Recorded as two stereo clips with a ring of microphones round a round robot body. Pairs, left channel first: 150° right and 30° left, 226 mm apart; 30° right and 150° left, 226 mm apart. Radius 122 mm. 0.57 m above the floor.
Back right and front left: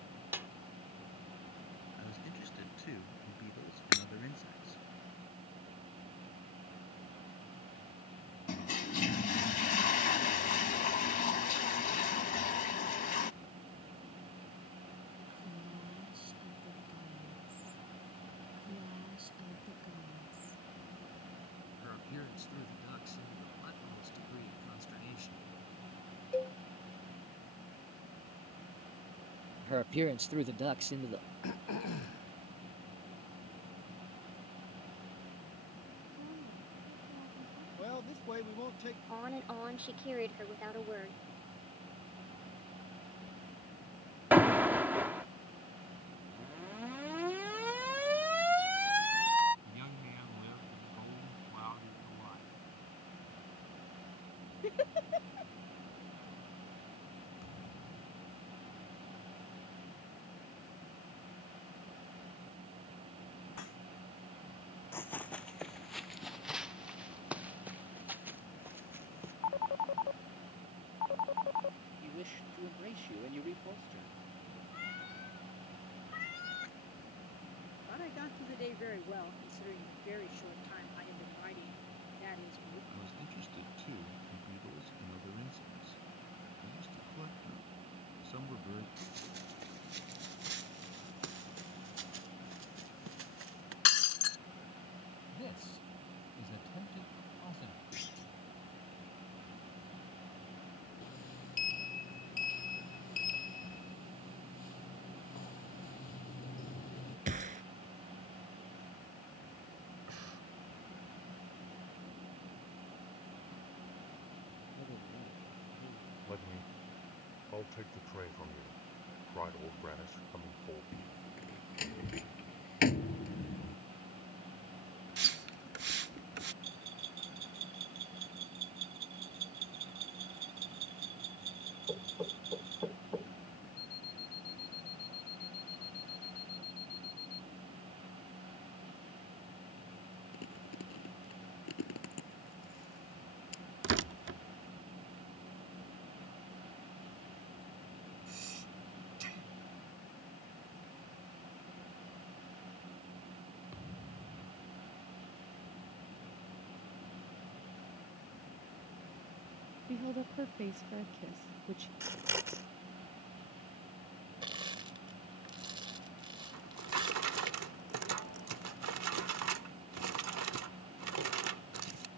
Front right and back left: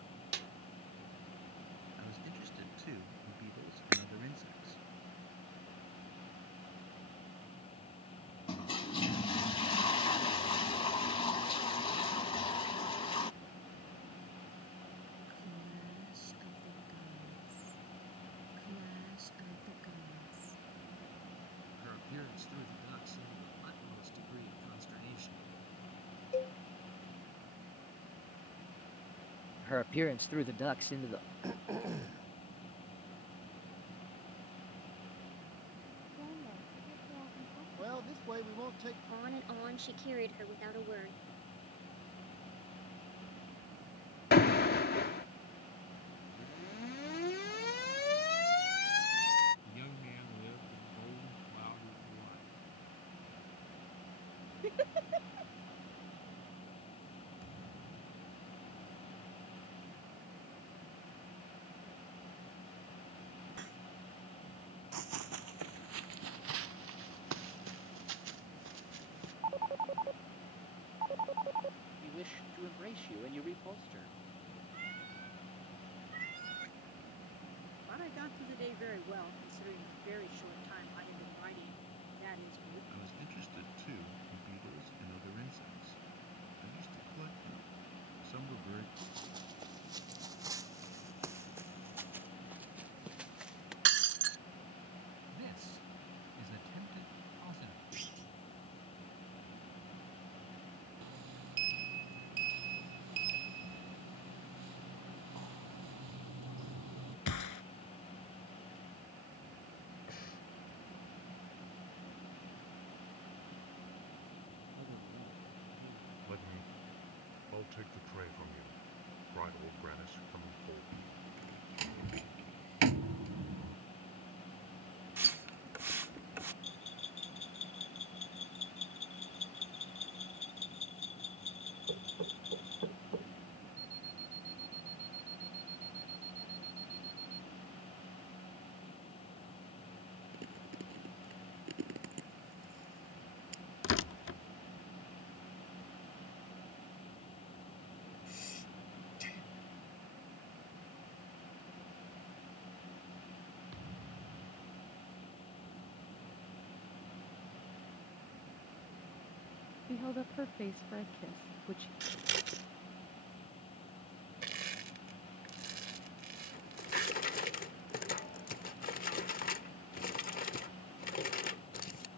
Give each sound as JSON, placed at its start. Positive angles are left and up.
{"t": 0.3, "sound": "a snare drum", "azimuth_deg": 110}
{"t": 2.0, "sound": "a man speaking", "azimuth_deg": 175}
{"t": 3.9, "sound": "breaking glass", "azimuth_deg": -130}
{"t": 8.5, "sound": "a toilet flushing", "azimuth_deg": -95}
{"t": 15.3, "sound": "a woman speaking", "azimuth_deg": 100}
{"t": 21.8, "sound": "a man speaking", "azimuth_deg": 180}
{"t": 26.3, "sound": "a cowbell", "azimuth_deg": -70}
{"t": 29.6, "sound": "a man speaking", "azimuth_deg": 45}
{"t": 31.4, "sound": "throat clearing", "azimuth_deg": -130}
{"t": 36.2, "sound": "a woman speaking", "azimuth_deg": 65}
{"t": 37.8, "sound": "a man speaking", "azimuth_deg": -160}
{"t": 39.1, "sound": "a woman speaking", "azimuth_deg": 115}
{"t": 44.3, "sound": "an alarm", "azimuth_deg": -50}
{"t": 49.6, "sound": "a man speaking", "azimuth_deg": 20}
{"t": 54.6, "sound": "a giggle", "azimuth_deg": 175}
{"t": 57.4, "sound": "a thud", "azimuth_deg": -170}
{"t": 63.5, "sound": "a whoosh", "azimuth_deg": -170}
{"t": 64.9, "sound": "running footsteps", "azimuth_deg": 130}
{"t": 69.4, "sound": "a phone ringing", "azimuth_deg": -145}
{"t": 72.0, "sound": "a man speaking", "azimuth_deg": 65}
{"t": 74.7, "sound": "a cat meowing", "azimuth_deg": -150}
{"t": 77.9, "sound": "a woman speaking", "azimuth_deg": 170}
{"t": 82.9, "sound": "a man speaking", "azimuth_deg": 95}
{"t": 89.0, "sound": "running footsteps", "azimuth_deg": 80}
{"t": 93.8, "sound": "breaking glass", "azimuth_deg": -170}
{"t": 95.3, "sound": "a man speaking", "azimuth_deg": 145}
{"t": 97.9, "sound": "a clunk", "azimuth_deg": -165}
{"t": 101.0, "sound": "a sliding door", "azimuth_deg": 155}
{"t": 107.3, "sound": "a gunshot", "azimuth_deg": -30}
{"t": 110.1, "sound": "breathing", "azimuth_deg": 20}
{"t": 114.8, "sound": "a man speaking", "azimuth_deg": 165}
{"t": 116.3, "sound": "a man speaking", "azimuth_deg": 135}
{"t": 120.9, "sound": "a door slam", "azimuth_deg": 155}
{"t": 125.2, "sound": "a splash", "azimuth_deg": 70}
{"t": 126.6, "sound": "a bell", "azimuth_deg": 30}
{"t": 131.9, "sound": "knocking", "azimuth_deg": 115}
{"t": 133.8, "sound": "an alarm clock", "azimuth_deg": -170}
{"t": 140.3, "sound": "chewing", "azimuth_deg": -170}
{"t": 143.8, "sound": "tearing paper", "azimuth_deg": -5}
{"t": 148.3, "sound": "breathing", "azimuth_deg": 25}
{"t": 153.7, "sound": "a thud", "azimuth_deg": 110}
{"t": 159.9, "sound": "a woman speaking", "azimuth_deg": 50}
{"t": 162.0, "sound": "scissors", "azimuth_deg": 110}
{"t": 164.4, "sound": "crushing", "azimuth_deg": 100}
{"t": 166.5, "sound": "a drawer", "azimuth_deg": 25}